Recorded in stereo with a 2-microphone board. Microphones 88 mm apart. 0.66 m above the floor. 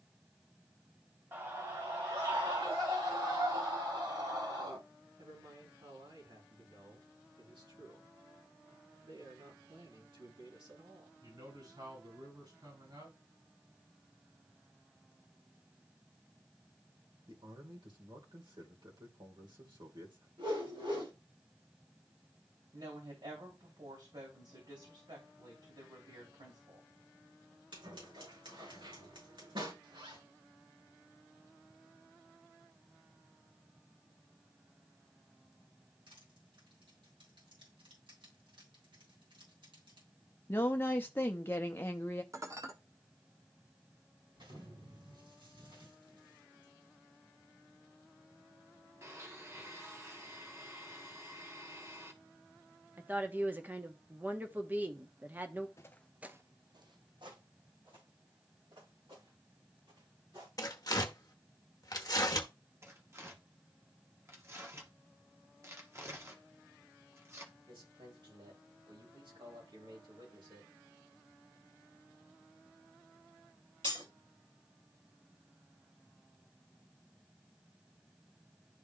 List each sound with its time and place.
1.3 s a scream: 30° right (ahead or behind), 1.1 m; by 4.8 s 65° right (ahead or behind), 5 m
5.2 s a man speaking: 80° right, 4 m
11.2 s a man speaking: 60° right (ahead or behind), 4 m
17.3 s a man speaking: 70° right (ahead or behind), 2.5 m
20.4 s a whoosh: 85° right, 5 m
22.7 s a woman speaking: 75° right (ahead or behind), 3 m
27.7 s scissors: 70° right (ahead or behind), 5 m
29.8 s a zipper: 85° right, 6.5 m
36.1 s crushing: 90° right, 4 m
40.5 s a woman speaking: 25° left (ahead or behind), 0.5 m
42.3 s dishes clattering: 40° right (ahead or behind), 1.0 m
44.3 s an explosion: 75° right (ahead or behind), 4.5 m
49.0 s a blender: 35° right (ahead or behind), 1.5 m
53.0 s a woman speaking: 20° right (ahead or behind), 0.9 m
55.8 s footsteps: 40° left (ahead or behind), 0.8 m; by 60.5 s 85° right, 6.5 m
60.6 s tearing paper: 45° left (ahead or behind), 1.0 m
62.8 s tearing paper: 35° right (ahead or behind), 1.3 m
67.7 s a man speaking: 75° right (ahead or behind), 3.5 m
73.8 s breaking glass: 85° right, 6 m